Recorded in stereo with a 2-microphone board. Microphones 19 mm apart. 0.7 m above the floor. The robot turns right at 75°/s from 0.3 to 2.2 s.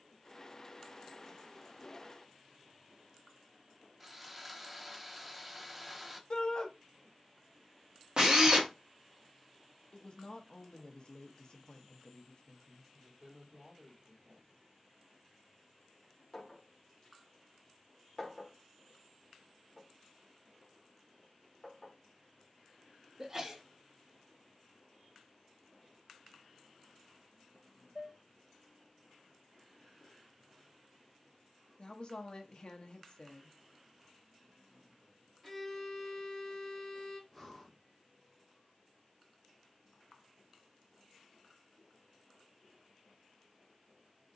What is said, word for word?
It was not only of his late disappointment that he was thinking. That was all Aunt Hannah had said.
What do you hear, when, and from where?
4.0 s sawing: 10° right (ahead or behind), 0.6 m
6.3 s a shout: 45° left (ahead or behind), 0.7 m
8.2 s a drill: 35° right (ahead or behind), 1.1 m
9.9 s a woman speaking: 50° left (ahead or behind), 0.7 m
12.9 s a woman speaking: 25° right (ahead or behind), 1.9 m
16.3 s a clink: 30° left (ahead or behind), 1.1 m
23.2 s a sneeze: 20° right (ahead or behind), 0.7 m
27.9 s dishes clattering: 65° right (ahead or behind), 1.9 m
31.8 s a woman speaking: 55° left (ahead or behind), 0.7 m
35.4 s a violin: 5° left (ahead or behind), 1.0 m
37.3 s breathing: 10° left (ahead or behind), 1.4 m